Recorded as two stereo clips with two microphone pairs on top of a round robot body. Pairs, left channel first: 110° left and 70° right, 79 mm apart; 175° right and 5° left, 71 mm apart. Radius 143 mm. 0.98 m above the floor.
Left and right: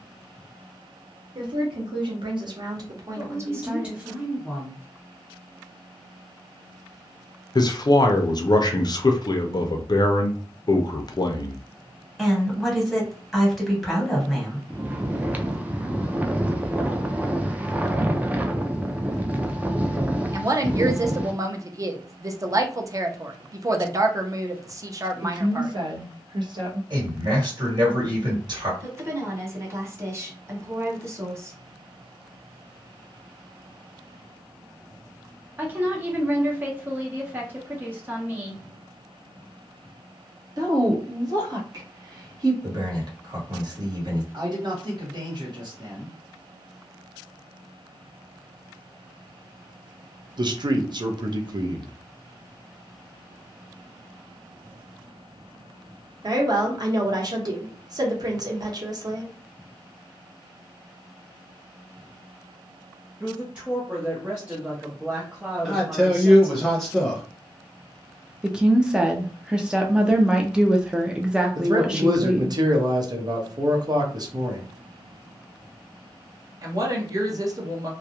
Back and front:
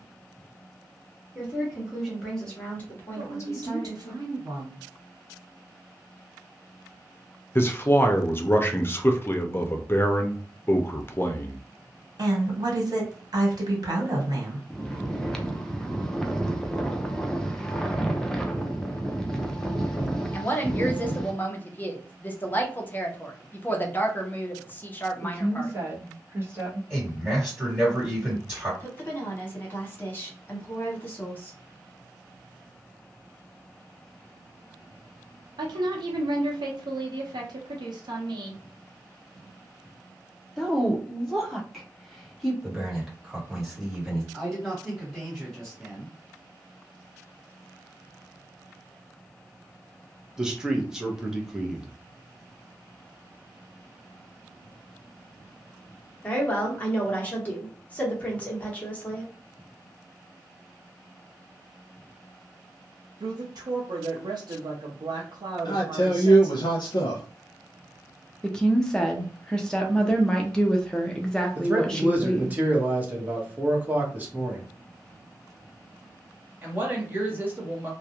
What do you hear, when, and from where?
1.4 s a woman speaking: 65° right, 1.1 m; by 4.2 s 145° right, 1.2 m
3.1 s a woman speaking: straight ahead, 1.3 m
7.5 s a man speaking: 130° left, 0.5 m
12.2 s a woman speaking: 10° left, 1.3 m
14.7 s snoring: 95° right, 0.6 m
20.3 s a woman speaking: 110° right, 0.6 m
25.2 s a woman speaking: 50° right, 0.9 m
26.9 s a man speaking: 70° right, 1.4 m
28.8 s a woman speaking: 115° right, 1.3 m
35.6 s a woman speaking: 5° right, 0.7 m
40.6 s a woman speaking: 90° right, 1.4 m
42.6 s a man speaking: 80° right, 1.4 m
44.3 s a man speaking: 85° right, 1.1 m
50.4 s a man speaking: 75° right, 0.6 m
56.2 s a woman speaking: 105° right, 0.9 m
63.2 s a woman speaking: straight ahead, 0.6 m
65.7 s a man speaking: 165° right, 0.6 m
68.4 s a woman speaking: 105° right, 0.6 m
71.5 s a man speaking: 60° right, 0.9 m
76.6 s a woman speaking: 55° right, 0.8 m